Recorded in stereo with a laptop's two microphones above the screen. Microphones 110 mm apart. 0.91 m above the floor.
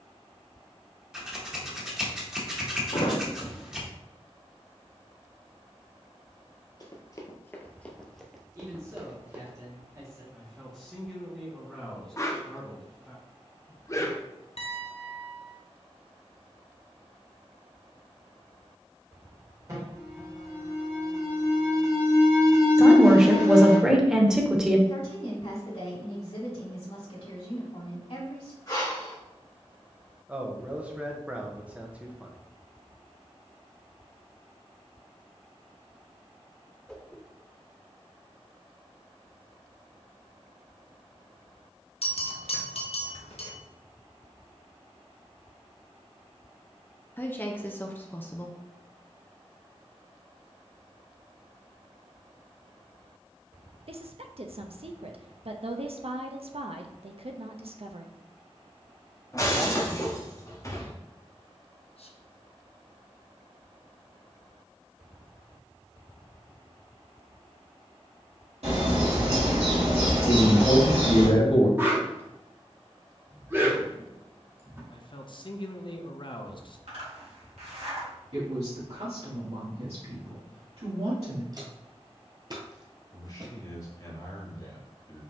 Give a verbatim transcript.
Even so, Captain, I said. I felt singularly aroused, startled. I... Sun worship was of great antiquity. D'Artagnan passed the day in exhibiting his musketeer's uniform in every... Oh, rose red brown would sound too funny. I hope Shake's as soft as possible. They suspected some secret, but though they spied and spied, they could not discover it. It is important to be a red board. I felt singularly aroused. It was the custom among his people to wanton... The machine is an Iron Man.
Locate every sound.
1.1 s scissors: 5° right (ahead or behind), 1.3 m
2.9 s a thud: 55° left (ahead or behind), 0.8 m
6.8 s running footsteps: 40° left (ahead or behind), 1.1 m; by 9.6 s 20° right (ahead or behind), 1.7 m
8.6 s a man speaking: 30° right (ahead or behind), 1.6 m
10.3 s a man speaking: 5° left (ahead or behind), 0.6 m
12.2 s a whoosh: 30° left (ahead or behind), 0.6 m
14.6 s a piano: 65° left (ahead or behind), 0.7 m
19.7 s an alarm: 30° right (ahead or behind), 1.8 m
22.8 s a woman speaking: 5° right (ahead or behind), 1.2 m
24.9 s a woman speaking: 65° left (ahead or behind), 2 m
28.7 s breathing: 35° left (ahead or behind), 1.4 m
30.3 s a man speaking: 10° right (ahead or behind), 0.7 m
36.9 s a whoosh: 5° left (ahead or behind), 1.1 m
42.0 s a bell: 65° left (ahead or behind), 1.0 m
47.2 s a woman speaking: 20° left (ahead or behind), 0.5 m
53.9 s a woman speaking: 60° right (ahead or behind), 0.5 m
59.3 s breaking glass: 30° left (ahead or behind), 0.8 m
62.0 s whispering: 65° left (ahead or behind), 0.7 m
68.6 s a bird: 70° right (ahead or behind), 2.5 m
70.3 s a man speaking: 50° left (ahead or behind), 0.9 m
71.8 s a whoosh: 20° right (ahead or behind), 0.7 m
74.9 s a man speaking: 45° left (ahead or behind), 0.5 m
76.9 s a zipper: 90° right, 1.9 m
78.3 s a woman speaking: 70° right (ahead or behind), 2.0 m
81.5 s footsteps: 40° right (ahead or behind), 1.2 m; by 83.5 s 35° right (ahead or behind), 1.3 m
83.1 s a man speaking: 35° left (ahead or behind), 1.3 m